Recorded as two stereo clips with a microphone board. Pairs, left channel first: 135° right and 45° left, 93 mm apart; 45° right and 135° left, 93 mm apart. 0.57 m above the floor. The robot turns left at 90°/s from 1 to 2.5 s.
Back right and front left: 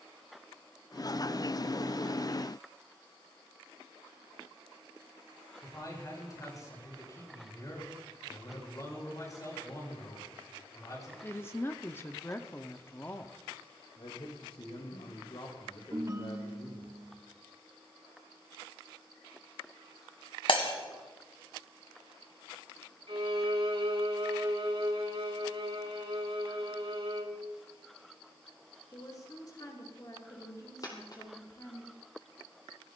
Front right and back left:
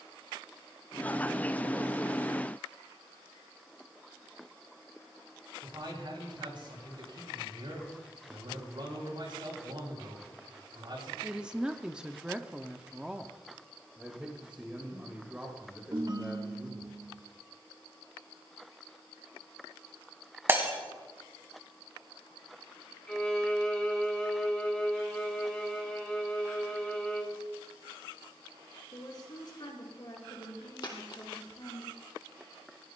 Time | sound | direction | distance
5.6 | a man speaking | 170° left | 8 m
11.2 | a woman speaking | 155° right | 1.1 m
14.0 | a man speaking | 150° right | 3 m
15.9 | a ringtone | 95° left | 1.2 m
20.5 | breaking glass | 160° right | 3 m
23.1 | a violin | 40° left | 5 m
28.9 | a woman speaking | 85° right | 7 m
30.8 | a dropped coin | 85° right | 3 m